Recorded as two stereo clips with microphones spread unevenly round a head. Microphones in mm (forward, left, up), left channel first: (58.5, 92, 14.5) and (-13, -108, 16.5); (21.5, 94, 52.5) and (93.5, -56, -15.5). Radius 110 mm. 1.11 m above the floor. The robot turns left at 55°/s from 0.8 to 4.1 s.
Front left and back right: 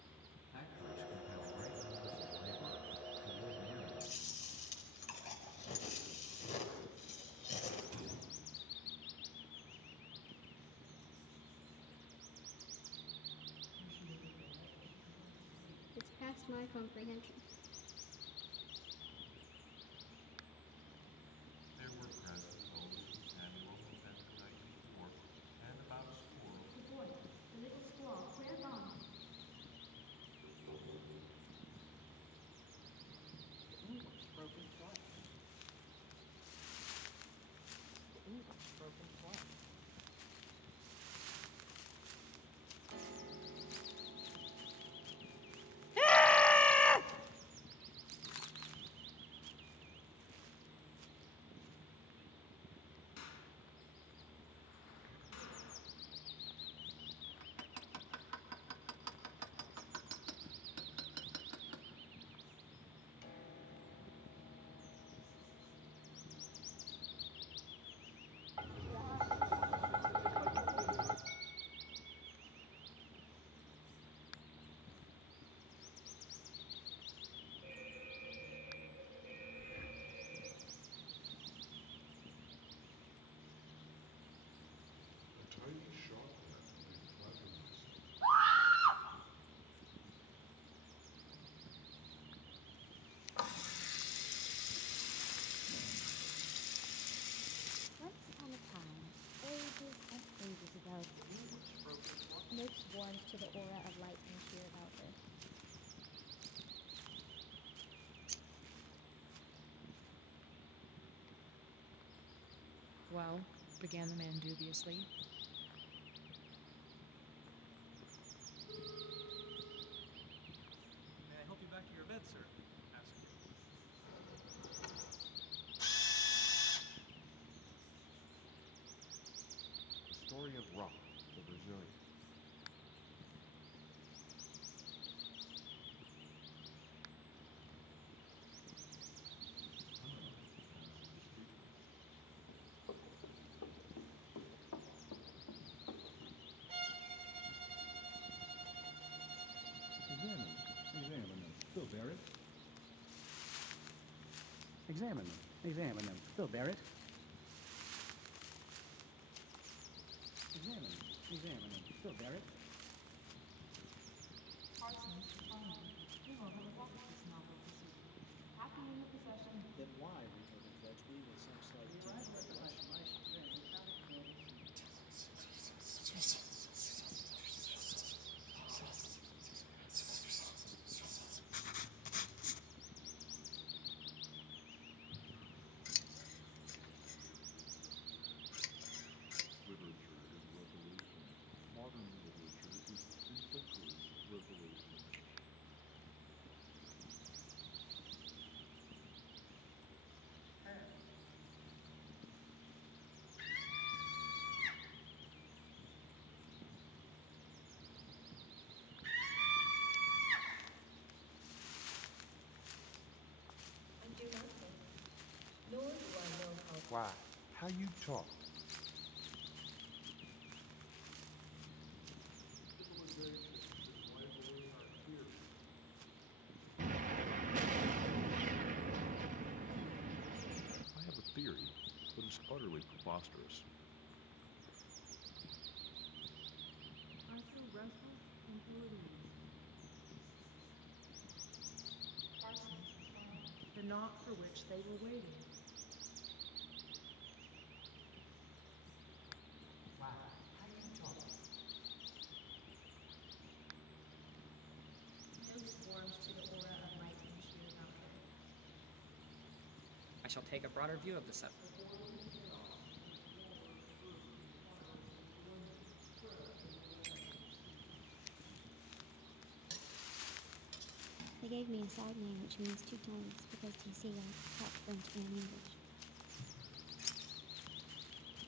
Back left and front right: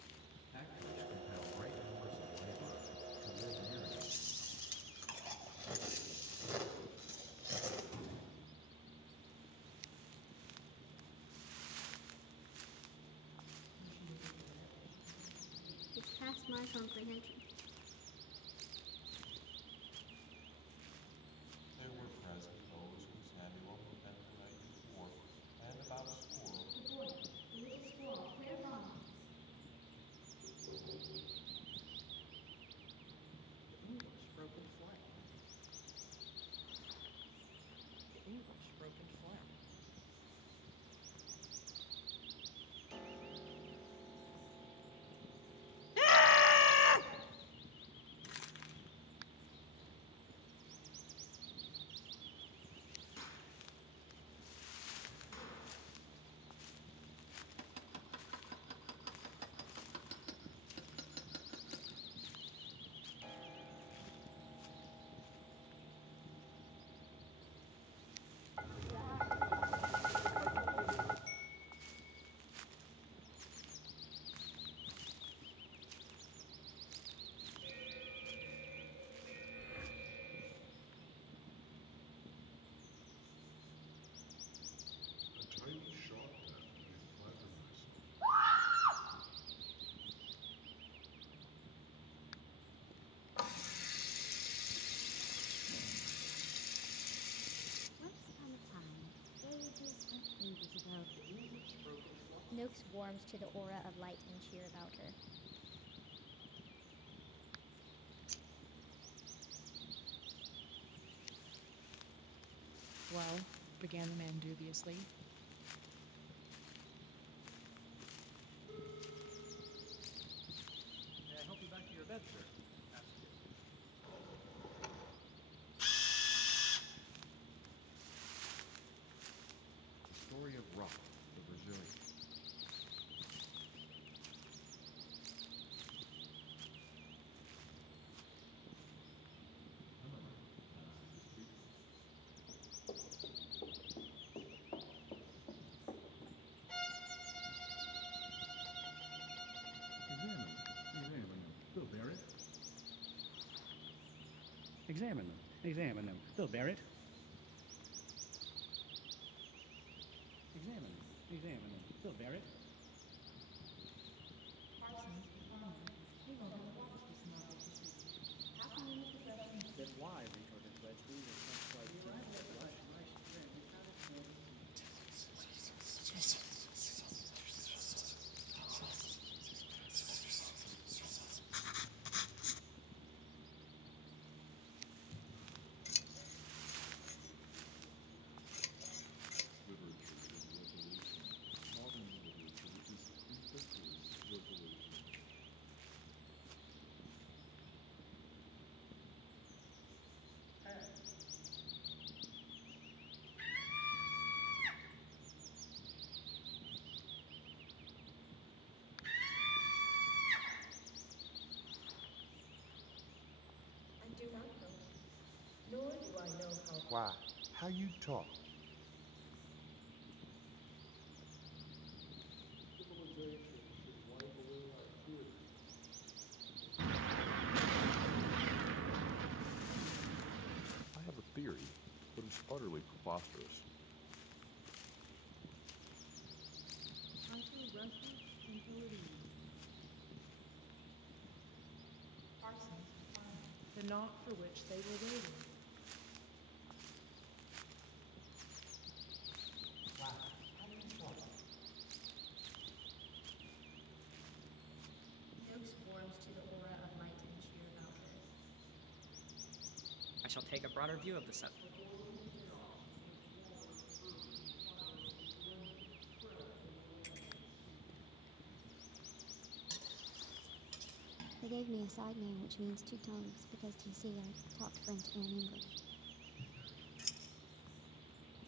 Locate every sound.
0.5 s a man speaking: 90° left, 9 m; by 3.9 s 80° right, 9 m
4.0 s chewing: 20° left, 5 m; by 7.8 s 15° left, 5 m
7.9 s a door slam: 140° right, 9.5 m
13.8 s a woman speaking: 65° right, 9 m
15.9 s a woman speaking: 120° left, 0.9 m
21.8 s a man speaking: 55° left, 5.5 m
26.8 s a woman speaking: 30° right, 9.5 m
30.4 s knocking: 100° right, 3.5 m
33.7 s a woman speaking: 165° left, 2.0 m
38.1 s a woman speaking: 40° right, 1.2 m
42.9 s a piano: 160° right, 0.7 m
46.0 s a scream: 155° left, 0.9 m
48.2 s crumpling: 95° left, 0.9 m
53.2 s a gunshot: 50° left, 3.5 m
54.9 s breathing: 100° right, 8.5 m
57.4 s hammering: 120° right, 1.8 m
63.2 s a piano: 25° left, 2 m
68.6 s tapping: 170° right, 0.8 m
71.3 s a chime: 115° left, 0.8 m
77.6 s an alarm: 60° right, 4 m
79.6 s breathing: 20° left, 1.8 m
85.3 s a man speaking: 70° right, 3 m
88.2 s a scream: 130° right, 1.4 m
93.4 s a running tap: 110° left, 0.8 m
98.0 s a woman speaking: 155° left, 0.6 m
101.2 s a woman speaking: 115° right, 3 m
102.5 s a woman speaking: 10° left, 0.6 m
108.3 s scissors: 110° right, 0.7 m
113.1 s a woman speaking: 65° right, 0.6 m
118.7 s a phone ringing: straight ahead, 9 m
121.3 s a man speaking: 135° right, 1.2 m
124.0 s a bell: 45° left, 3 m
125.8 s a drill: 145° left, 1.6 m
130.1 s a man speaking: 135° left, 0.8 m
140.0 s a man speaking: 125° right, 7 m
142.5 s running footsteps: 95° left, 2.5 m; by 146.4 s 50° left, 4 m
146.7 s a violin: 110° right, 0.7 m
150.1 s a man speaking: 145° left, 0.9 m
154.9 s a man speaking: 35° right, 0.6 m
160.5 s a man speaking: 40° right, 1.3 m
164.8 s a woman speaking: 120° right, 10 m
169.8 s a man speaking: 10° left, 1.8 m
171.8 s a man speaking: 90° right, 1.9 m
174.8 s whispering: 60° right, 1.6 m
181.5 s writing: 110° left, 0.6 m
185.1 s scissors: 55° left, 0.9 m
189.6 s a man speaking: 170° left, 1.2 m
195.1 s a finger snap: 110° right, 3 m
200.6 s a man speaking: 45° left, 6.5 m
203.4 s a scream: 35° left, 3.5 m
209.0 s a scream: 85° right, 7 m
214.0 s a woman speaking: 170° right, 3.5 m
216.9 s a man speaking: 10° right, 0.8 m
222.8 s a man speaking: 70° left, 3 m
226.8 s an explosion: 70° right, 0.5 m
230.9 s a man speaking: 40° left, 0.5 m
237.3 s a woman speaking: 85° right, 1.1 m
242.4 s a woman speaking: 65° right, 5.5 m
243.8 s a woman speaking: 80° right, 1.3 m
250.0 s a man speaking: 50° left, 6 m
255.4 s a woman speaking: 80° right, 5 m
260.2 s a man speaking: 65° right, 0.9 m
261.6 s a woman speaking: 65° right, 7.5 m
267.0 s a bicycle bell: 145° right, 8 m
269.7 s cutlery clinking: 70° right, 4.5 m
271.4 s a woman speaking: 60° right, 0.6 m
276.4 s scissors: 30° left, 4.5 m